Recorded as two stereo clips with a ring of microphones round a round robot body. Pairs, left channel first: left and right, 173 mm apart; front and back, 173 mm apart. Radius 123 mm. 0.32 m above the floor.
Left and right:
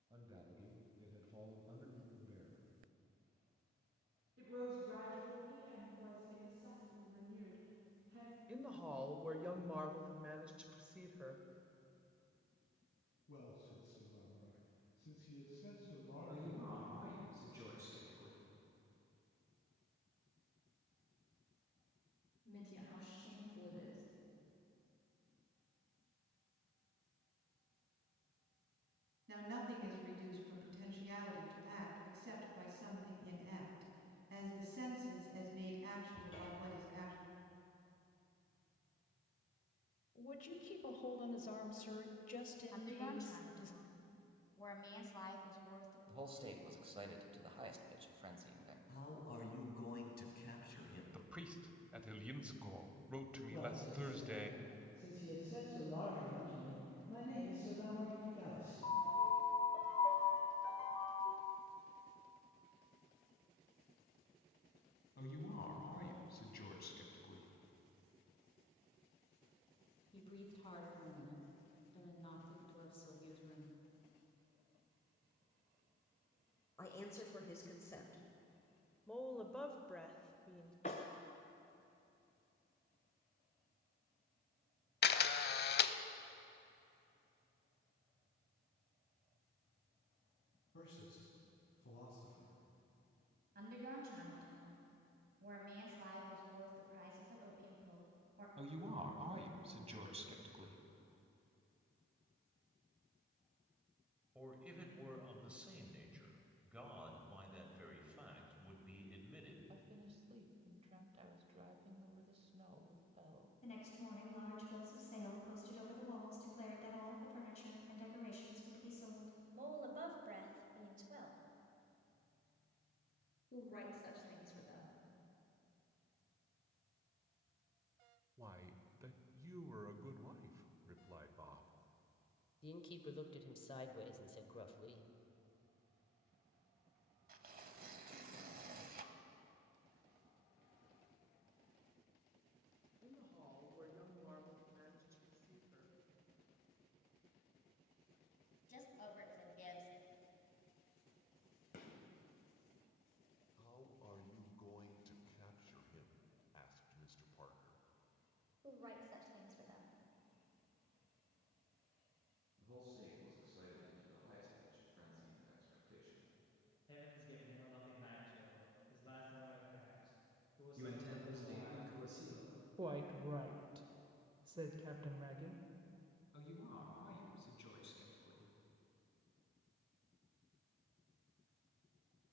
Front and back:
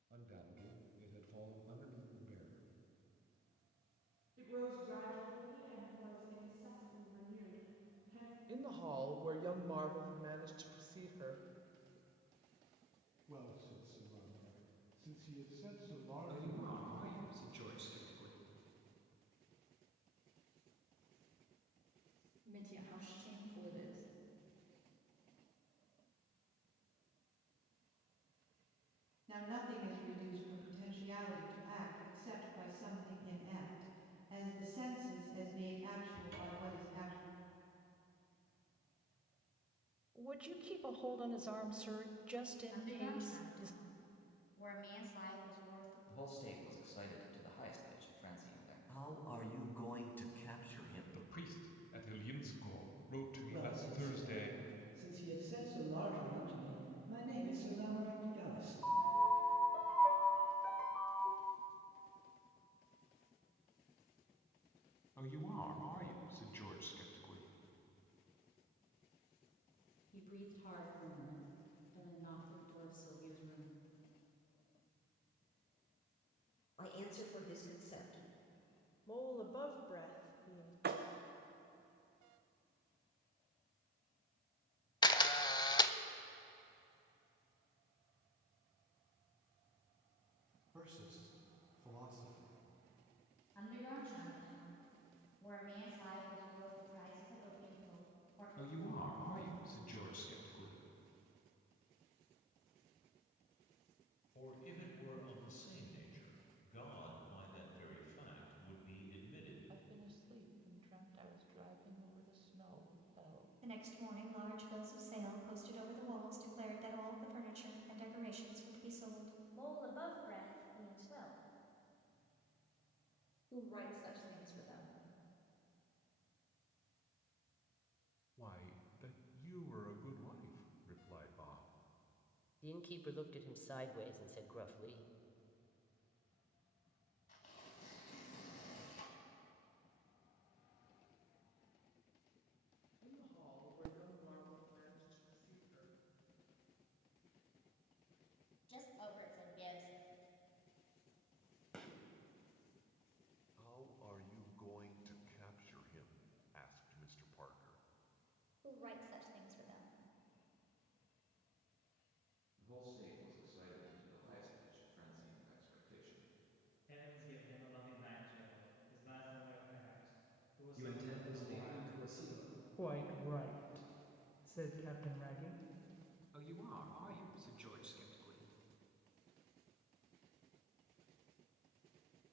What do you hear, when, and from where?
0.1 s a man speaking: 155° right, 1.7 m
4.4 s a woman speaking: 130° right, 4.5 m
8.5 s a woman speaking: 165° right, 1.0 m
13.3 s a man speaking: 105° left, 2 m
16.3 s a woman speaking: 165° right, 3.5 m
22.4 s a woman speaking: 140° left, 5.5 m
29.3 s a woman speaking: 115° right, 3 m
36.1 s a cupboard door: 160° left, 3 m
40.1 s a woman speaking: 100° left, 1.4 m
42.7 s a woman speaking: 25° left, 2 m
46.1 s a man speaking: 45° right, 1.6 m
48.9 s a man speaking: 80° left, 3 m
51.1 s a man speaking: 10° right, 1.4 m
53.5 s a man speaking: 160° left, 4.5 m
58.8 s a piano: 80° left, 1.0 m
65.2 s a woman speaking: 75° left, 2.5 m
70.1 s a woman speaking: 35° left, 4 m
76.8 s a woman speaking: 25° left, 1.4 m
79.1 s a woman speaking: 10° left, 0.9 m
80.8 s a thud: 155° left, 1.4 m
85.0 s a camera shutter: 65° left, 0.7 m
90.7 s a man speaking: 100° left, 3 m
93.5 s a woman speaking: 80° right, 1.9 m
98.6 s a woman speaking: 40° right, 2 m
104.3 s a man speaking: 10° right, 2 m
109.7 s a woman speaking: 135° right, 1.1 m
113.6 s a woman speaking: 140° left, 2 m
119.5 s a woman speaking: 75° right, 1.9 m
123.5 s a woman speaking: 60° left, 5 m
128.4 s a man speaking: 45° right, 0.9 m
132.6 s a woman speaking: 70° left, 1.1 m
137.3 s tearing paper: 55° right, 1.0 m
143.0 s a woman speaking: 15° right, 4 m
148.7 s a woman speaking: 55° left, 2 m
151.7 s a gunshot: 85° left, 2.0 m
153.6 s a man speaking: 70° left, 1.2 m
158.6 s a woman speaking: 150° right, 1.5 m
162.6 s a man speaking: 135° right, 3 m
166.9 s a man speaking: 30° left, 6.5 m
170.8 s a man speaking: 130° right, 3.5 m
172.8 s a woman speaking: 65° right, 0.9 m
176.3 s a woman speaking: 95° left, 4 m